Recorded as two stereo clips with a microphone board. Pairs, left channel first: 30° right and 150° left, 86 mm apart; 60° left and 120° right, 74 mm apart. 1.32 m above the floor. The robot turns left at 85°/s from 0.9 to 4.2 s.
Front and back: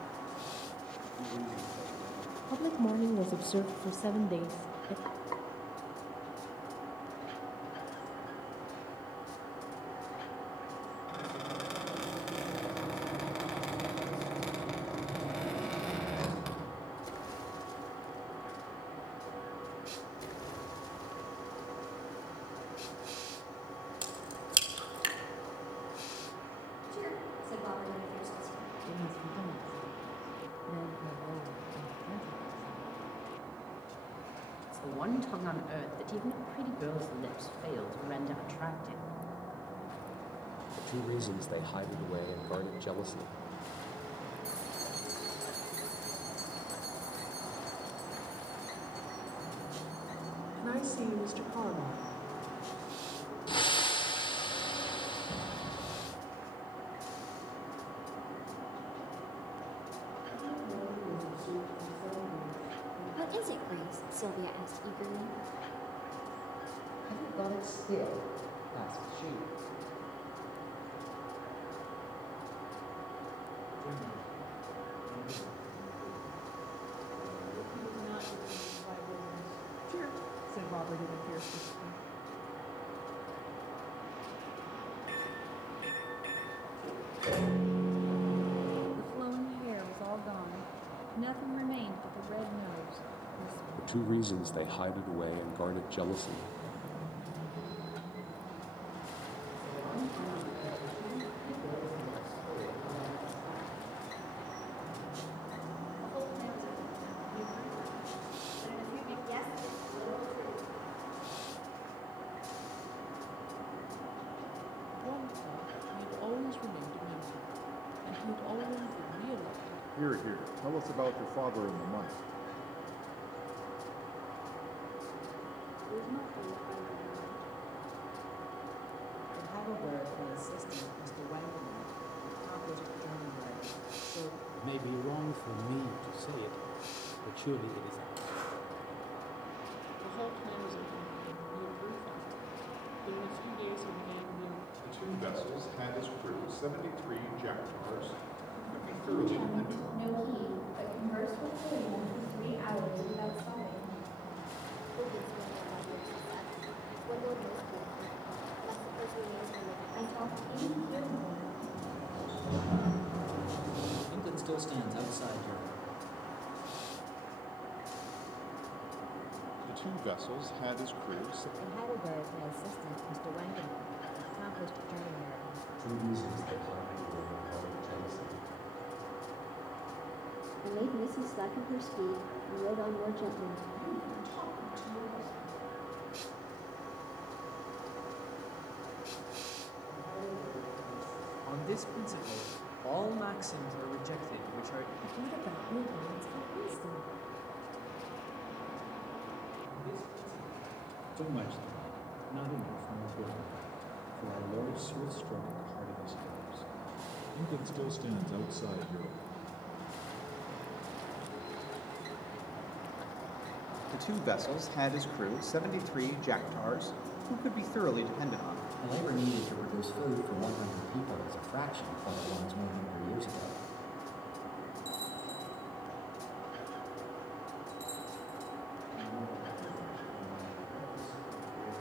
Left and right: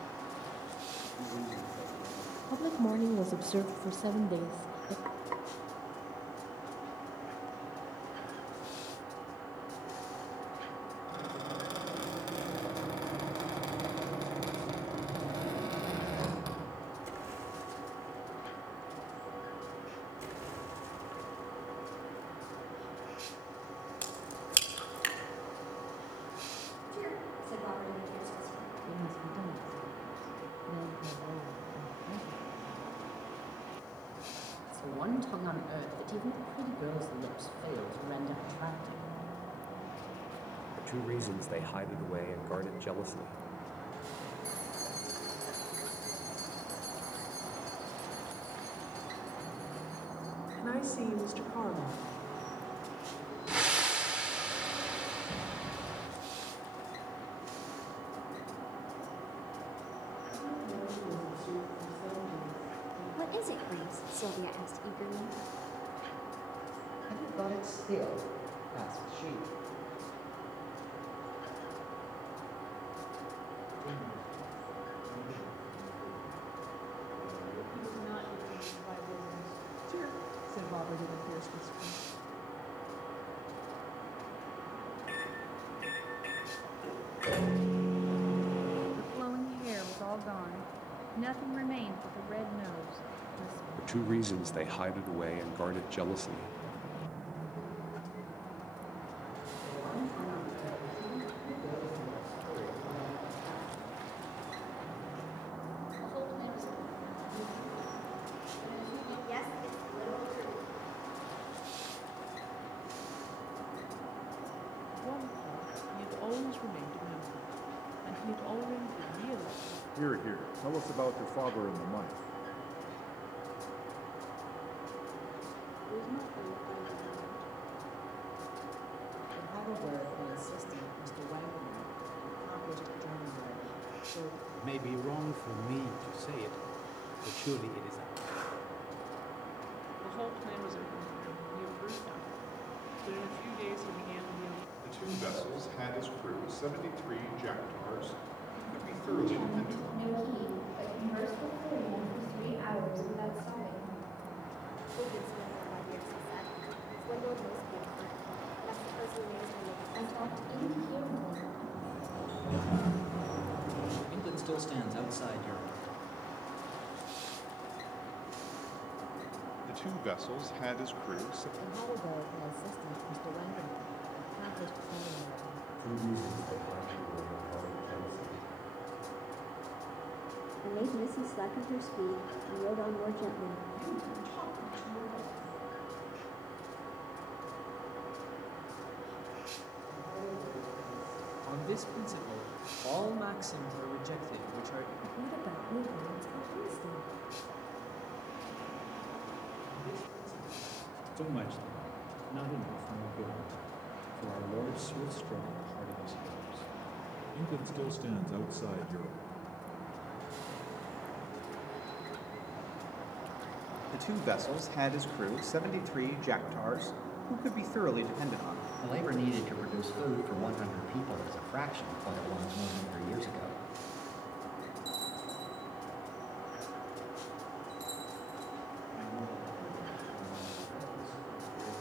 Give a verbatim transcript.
Public mourning was observed for seven days. The one tongue on earth that even a pretty girl's lips fail to render attractive. For two reasons, they hide it away and guard it jealously. Can I see Mister Carver? What is it, Grace? Sylvia asked eagerly. Have you got it still? Asked she. He was not influenced by rumors. Dear, said Robert in a fierce whisper. The flowing hair was all gone. Nothing remained but the red nose. For two reasons, they hide it away and guard it jealously. One thought he had always remained a member, and he had always been realized. Here, here. Tell us about your father and the money. There's nothing to find out. The Heidelberg and assistant, Mister Wagner, accomplished German writing, so it may be wrong for me to say it, but surely it is out. The whole plan was implemented near Bruce. But in a few days he began to move. The two vessels had as crew seventy-three Jaguars. No heat, but conversed with William for three hours without stopping. England still stands outside Europe. The two vessels had as crews. The Heidelberg and assistant Mister Wagner accomplished German writing. Two reasons they find people in the public jealousy. The late Missus slackened her speed and rode on more gently. On this principle, all maxims are rejected which are... What about movements of wisdom? Too much, not enough, no good. For our Lord so strong the heart of his foes. England still stands outside Europe. The two vessels had as crew seventy-three Jaguars, who could be thoroughly depended on. The labor needed to produce food for one hundred people is a fraction of what it was one hundred years ago.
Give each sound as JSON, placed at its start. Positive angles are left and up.
{"t": 1.0, "sound": "a man speaking", "azimuth_deg": -170, "distance_m": 1.8}
{"t": 2.5, "sound": "a woman speaking", "azimuth_deg": 40, "distance_m": 0.9}
{"t": 5.0, "sound": "frying", "azimuth_deg": -70, "distance_m": 1.0}
{"t": 11.1, "sound": "a squeak", "azimuth_deg": -125, "distance_m": 3.5}
{"t": 17.0, "sound": "an explosion", "azimuth_deg": -70, "distance_m": 2.5}
{"t": 24.0, "sound": "a crack", "azimuth_deg": 130, "distance_m": 1.9}
{"t": 26.9, "sound": "a woman speaking", "azimuth_deg": 175, "distance_m": 6.0}
{"t": 28.9, "sound": "a woman speaking", "azimuth_deg": -90, "distance_m": 0.8}
{"t": 34.7, "sound": "a woman speaking", "azimuth_deg": -105, "distance_m": 1.6}
{"t": 40.8, "sound": "a man speaking", "azimuth_deg": 0, "distance_m": 0.7}
{"t": 44.5, "sound": "keys jangling", "azimuth_deg": -85, "distance_m": 4.0}
{"t": 50.6, "sound": "a woman speaking", "azimuth_deg": 125, "distance_m": 1.9}
{"t": 53.5, "sound": "breathing", "azimuth_deg": -45, "distance_m": 1.2}
{"t": 60.3, "sound": "a woman speaking", "azimuth_deg": 155, "distance_m": 3.0}
{"t": 63.2, "sound": "a woman speaking", "azimuth_deg": 110, "distance_m": 1.0}
{"t": 67.1, "sound": "a man speaking", "azimuth_deg": -45, "distance_m": 1.8}
{"t": 73.8, "sound": "a man speaking", "azimuth_deg": -110, "distance_m": 3.0}
{"t": 77.7, "sound": "a woman speaking", "azimuth_deg": 125, "distance_m": 1.9}
{"t": 79.9, "sound": "a woman speaking", "azimuth_deg": -90, "distance_m": 1.0}
{"t": 85.1, "sound": "a microwave", "azimuth_deg": 125, "distance_m": 6.0}
{"t": 89.0, "sound": "a woman speaking", "azimuth_deg": 165, "distance_m": 0.9}
{"t": 93.8, "sound": "a man speaking", "azimuth_deg": -25, "distance_m": 0.5}
{"t": 99.5, "sound": "a woman speaking", "azimuth_deg": 145, "distance_m": 5.5}
{"t": 106.0, "sound": "a woman speaking", "azimuth_deg": -140, "distance_m": 3.0}
{"t": 109.2, "sound": "a woman speaking", "azimuth_deg": 145, "distance_m": 5.5}
{"t": 114.9, "sound": "a woman speaking", "azimuth_deg": 135, "distance_m": 0.9}
{"t": 120.0, "sound": "a man speaking", "azimuth_deg": 110, "distance_m": 0.5}
{"t": 125.9, "sound": "a woman speaking", "azimuth_deg": 95, "distance_m": 0.7}
{"t": 129.3, "sound": "a woman speaking", "azimuth_deg": -85, "distance_m": 1.8}
{"t": 134.6, "sound": "a man speaking", "azimuth_deg": -20, "distance_m": 0.7}
{"t": 138.2, "sound": "a zipper", "azimuth_deg": 165, "distance_m": 5.0}
{"t": 140.0, "sound": "a woman speaking", "azimuth_deg": -40, "distance_m": 0.9}
{"t": 144.8, "sound": "a man speaking", "azimuth_deg": 150, "distance_m": 4.0}
{"t": 149.0, "sound": "a woman speaking", "azimuth_deg": -90, "distance_m": 8.5}
{"t": 155.0, "sound": "a woman speaking", "azimuth_deg": 120, "distance_m": 1.4}
{"t": 159.9, "sound": "a woman speaking", "azimuth_deg": -145, "distance_m": 5.0}
{"t": 161.8, "sound": "a sliding door", "azimuth_deg": 125, "distance_m": 9.0}
{"t": 164.1, "sound": "a man speaking", "azimuth_deg": 135, "distance_m": 1.9}
{"t": 169.7, "sound": "a man speaking", "azimuth_deg": 160, "distance_m": 0.7}
{"t": 171.6, "sound": "a woman speaking", "azimuth_deg": 60, "distance_m": 0.6}
{"t": 175.7, "sound": "a man speaking", "azimuth_deg": 120, "distance_m": 7.0}
{"t": 180.6, "sound": "a woman speaking", "azimuth_deg": 110, "distance_m": 0.9}
{"t": 183.7, "sound": "a woman speaking", "azimuth_deg": 135, "distance_m": 8.0}
{"t": 189.8, "sound": "a woman speaking", "azimuth_deg": -110, "distance_m": 3.5}
{"t": 191.5, "sound": "a man speaking", "azimuth_deg": -85, "distance_m": 1.2}
{"t": 195.0, "sound": "a woman speaking", "azimuth_deg": -145, "distance_m": 1.4}
{"t": 199.6, "sound": "a man speaking", "azimuth_deg": 150, "distance_m": 4.0}
{"t": 201.2, "sound": "a man speaking", "azimuth_deg": 150, "distance_m": 2.0}
{"t": 207.3, "sound": "a man speaking", "azimuth_deg": 175, "distance_m": 0.7}
{"t": 213.9, "sound": "a man speaking", "azimuth_deg": -75, "distance_m": 0.9}
{"t": 218.8, "sound": "a man speaking", "azimuth_deg": -45, "distance_m": 2.0}
{"t": 224.8, "sound": "a bell", "azimuth_deg": -155, "distance_m": 6.5}
{"t": 228.9, "sound": "a man speaking", "azimuth_deg": 170, "distance_m": 8.0}